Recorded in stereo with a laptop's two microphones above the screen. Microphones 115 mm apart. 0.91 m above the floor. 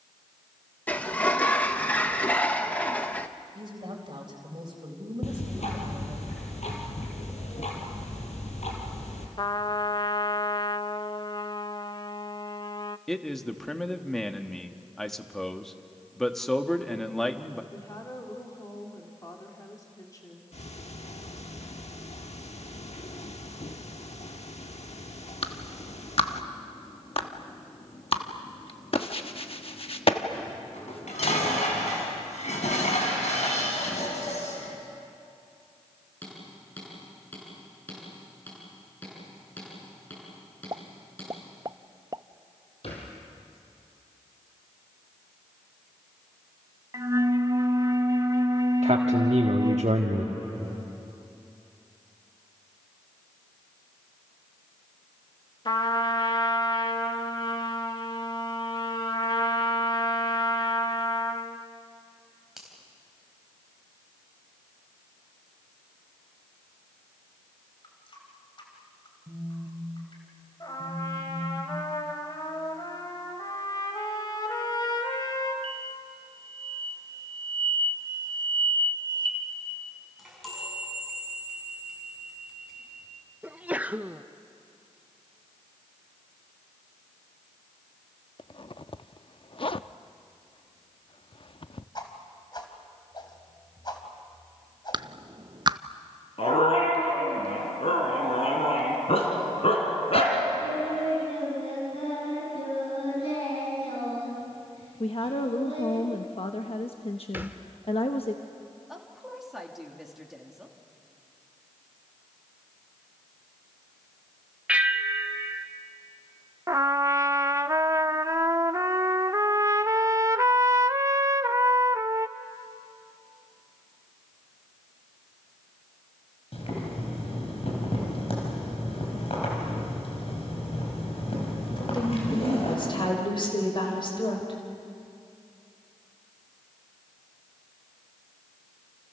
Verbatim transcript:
You stepped out to the most voluminous day of the year. It is the primitive man in me, I suppose, but sobered and enlightened by. We had our little home, and father had his pension. Captain Nemo rejoined me. We had our little home, and father had his pension, and I was a... Of course I do, Mister Denzel. The noose was tied loosely about his throat.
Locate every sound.
0.9 s a sliding door: 10° left (ahead or behind), 0.8 m
3.5 s a woman speaking: 45° right (ahead or behind), 4 m
5.2 s ticking: 80° left, 4 m
9.4 s a trumpet: 45° left (ahead or behind), 0.6 m
13.1 s a man speaking: 5° left (ahead or behind), 1.7 m
17.7 s a woman speaking: 30° left (ahead or behind), 3 m
20.5 s ticking: 70° left (ahead or behind), 1.2 m
25.4 s a clap: 55° left (ahead or behind), 1.1 m
30.7 s dishes clattering: 85° left, 5.5 m
36.2 s hammering: 15° left (ahead or behind), 6.5 m
40.7 s a pop: 35° right (ahead or behind), 0.6 m
42.8 s a thud: 60° left (ahead or behind), 6 m
46.9 s a flute: 30° right (ahead or behind), 1.0 m
48.8 s a man speaking: 75° right (ahead or behind), 1.8 m
55.6 s a trumpet: 40° left (ahead or behind), 1.6 m
62.6 s a finger snap: 5° right (ahead or behind), 4 m
67.8 s a running tap: 45° left (ahead or behind), 3 m
69.3 s a phone buzzing: 30° right (ahead or behind), 1.3 m
70.6 s a trumpet: 35° left (ahead or behind), 3 m
75.6 s an explosion: 40° right (ahead or behind), 1.0 m
80.2 s a chime: centre (ahead or behind), 6.5 m
83.4 s a sneeze: 15° right (ahead or behind), 0.7 m
88.4 s a zipper: 50° left (ahead or behind), 0.6 m
92.0 s a whoosh: 40° left (ahead or behind), 3 m
94.9 s a clap: 40° right (ahead or behind), 0.5 m
96.4 s a dog barking: 60° left (ahead or behind), 3.5 m
100.6 s singing: 55° left (ahead or behind), 7.5 m
105.0 s a woman speaking: 55° left (ahead or behind), 1.1 m
107.3 s a thud: 15° right (ahead or behind), 1.4 m
108.9 s a woman speaking: 5° right (ahead or behind), 1.9 m
114.7 s a bell: 10° right (ahead or behind), 1.3 m
116.7 s a trumpet: 30° right (ahead or behind), 0.5 m
126.5 s boiling: 60° left (ahead or behind), 5.5 m
131.8 s a woman speaking: 45° left (ahead or behind), 4 m